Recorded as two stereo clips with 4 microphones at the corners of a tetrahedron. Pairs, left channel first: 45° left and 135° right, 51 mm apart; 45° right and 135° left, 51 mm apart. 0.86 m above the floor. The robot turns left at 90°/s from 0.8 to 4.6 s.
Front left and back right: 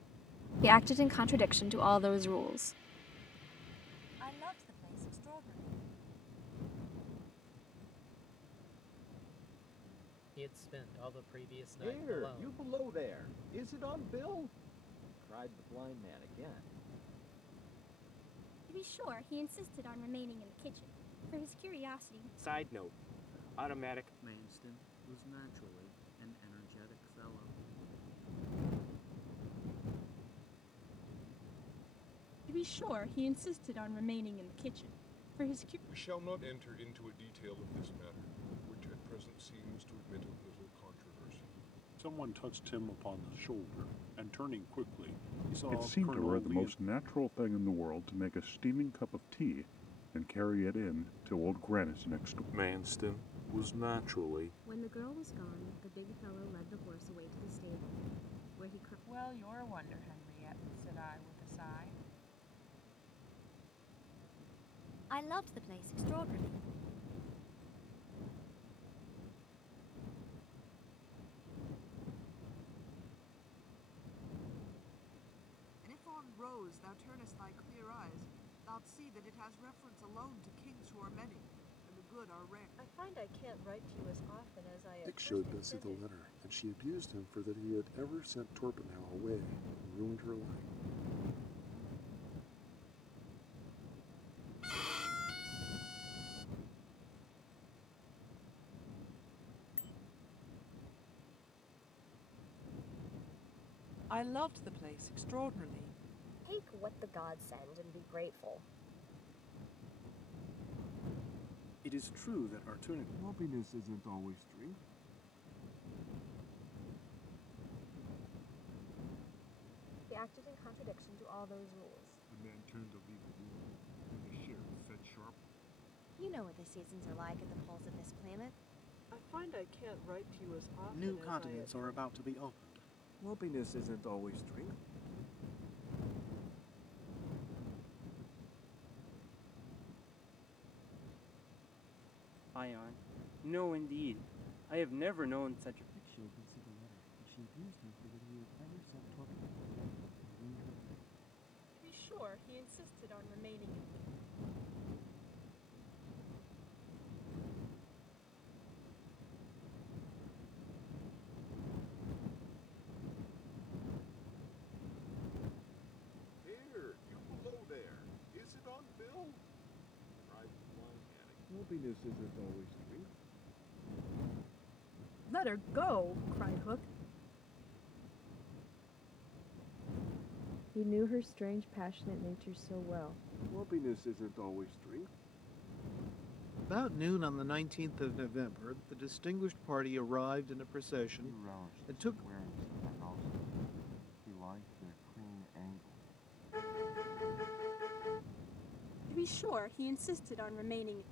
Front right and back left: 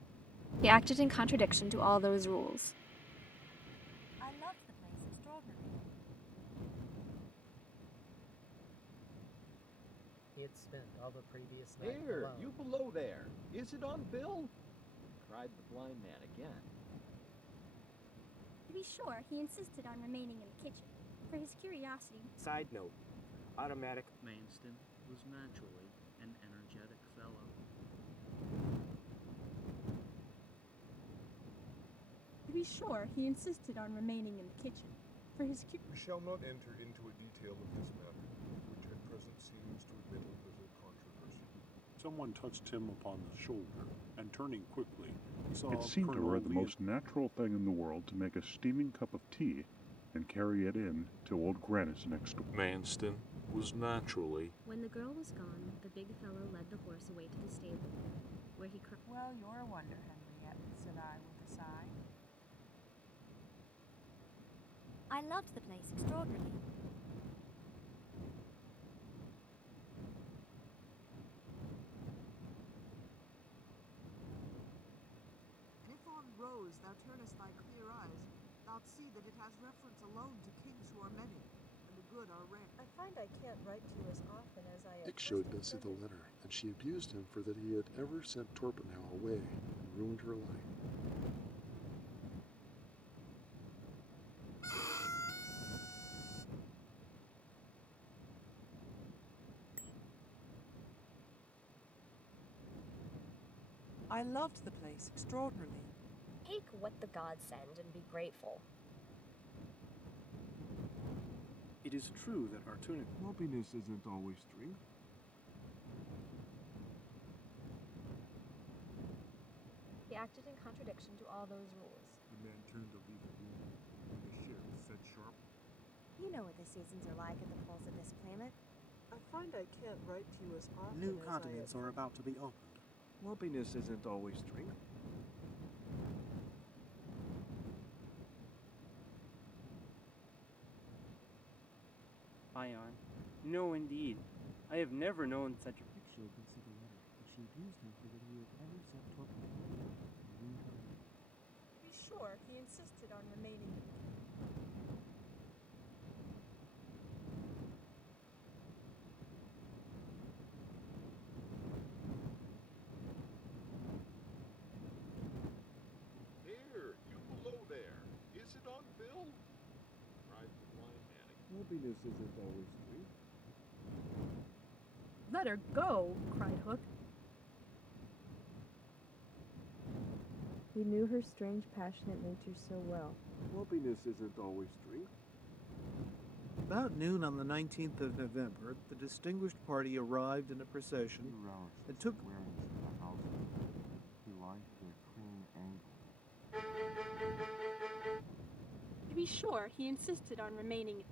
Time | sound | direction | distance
0.6 | a woman speaking | 65° left | ?
4.2 | a woman speaking | 65° right | ?
10.4 | a man speaking | 45° right | ?
11.8 | a man speaking | 145° right | ?
18.7 | a woman speaking | straight behind | ?
22.4 | a man speaking | 60° right | ?
24.2 | a man speaking | 60° left | ?
32.5 | a woman speaking | 55° right | ?
35.9 | a man speaking | 140° left | ?
42.0 | a man speaking | 175° left | ?
45.7 | a man speaking | 70° left | ?
52.5 | a man speaking | 135° right | ?
54.7 | a woman speaking | 45° left | ?
59.1 | a woman speaking | 25° right | ?
65.1 | a woman speaking | 5° right | ?
75.8 | a woman speaking | 145° left | ?
82.8 | a woman speaking | 25° right | ?
85.0 | a man speaking | 125° right | ?
94.6 | a violin | 55° right | ?
99.8 | a bicycle bell | straight behind | ?
104.1 | a woman speaking | 80° right | ?
106.5 | a woman speaking | 135° right | ?
111.8 | a man speaking | 10° left | ?
113.2 | a man speaking | 140° right | ?
120.1 | a woman speaking | 55° left | ?
122.3 | a man speaking | 105° left | ?
126.2 | a woman speaking | 60° right | ?
129.1 | a woman speaking | 70° right | ?
130.9 | a man speaking | 110° left | ?
133.2 | a man speaking | 25° left | ?
142.6 | a man speaking | 95° right | ?
145.9 | a man speaking | 90° left | ?
151.8 | a woman speaking | 80° right | ?
166.4 | a man speaking | 25° left | ?
171.5 | a man speaking | 20° right | ?
175.3 | a woman speaking | 85° left | ?
180.8 | a woman speaking | 60° right | ?
183.5 | a man speaking | 60° right | ?
186.6 | a man speaking | 165° left | ?
191.2 | a man speaking | 155° left | ?
196.5 | a violin | 55° left | ?
199.1 | a woman speaking | 70° left | ?